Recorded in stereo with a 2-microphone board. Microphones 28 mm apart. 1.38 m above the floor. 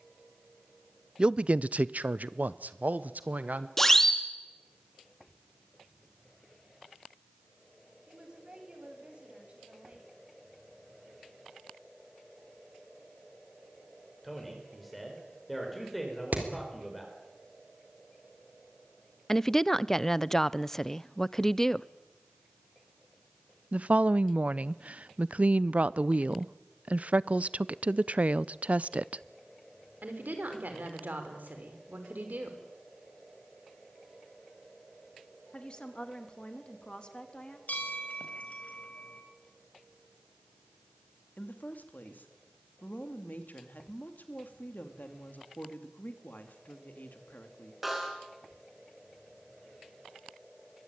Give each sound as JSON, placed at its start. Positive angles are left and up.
{"t": 1.2, "sound": "a man speaking", "side_deg": -30, "distance_m": 0.5}
{"t": 3.8, "sound": "a siren", "side_deg": 15, "distance_m": 2.5}
{"t": 8.1, "sound": "a woman speaking", "side_deg": -35, "distance_m": 7.5}
{"t": 14.2, "sound": "a man speaking", "side_deg": 0, "distance_m": 5.0}
{"t": 16.3, "sound": "hammering", "side_deg": -75, "distance_m": 4.0}
{"t": 19.3, "sound": "a woman speaking", "side_deg": 15, "distance_m": 0.6}
{"t": 23.7, "sound": "a woman speaking", "side_deg": -50, "distance_m": 0.5}
{"t": 30.0, "sound": "a woman speaking", "side_deg": -75, "distance_m": 5.0}
{"t": 35.5, "sound": "a woman speaking", "side_deg": 30, "distance_m": 2.5}
{"t": 37.7, "sound": "a bell", "side_deg": 60, "distance_m": 4.0}
{"t": 41.4, "sound": "a woman speaking", "side_deg": 75, "distance_m": 2.5}
{"t": 47.8, "sound": "a snare drum", "side_deg": -5, "distance_m": 5.5}